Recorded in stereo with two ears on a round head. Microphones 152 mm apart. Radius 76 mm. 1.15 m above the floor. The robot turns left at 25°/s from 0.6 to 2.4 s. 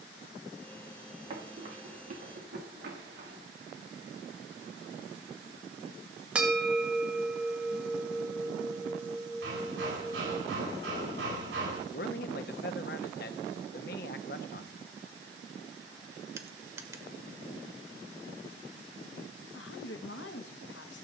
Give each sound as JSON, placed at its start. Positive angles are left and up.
{"t": 1.3, "sound": "running footsteps", "side_deg": -35, "distance_m": 5.0}
{"t": 6.3, "sound": "a bell", "side_deg": -5, "distance_m": 1.9}
{"t": 9.4, "sound": "hammering", "side_deg": -80, "distance_m": 8.0}
{"t": 11.9, "sound": "a man speaking", "side_deg": 60, "distance_m": 1.3}
{"t": 16.4, "sound": "crushing", "side_deg": -15, "distance_m": 1.5}
{"t": 19.5, "sound": "a woman speaking", "side_deg": 80, "distance_m": 1.1}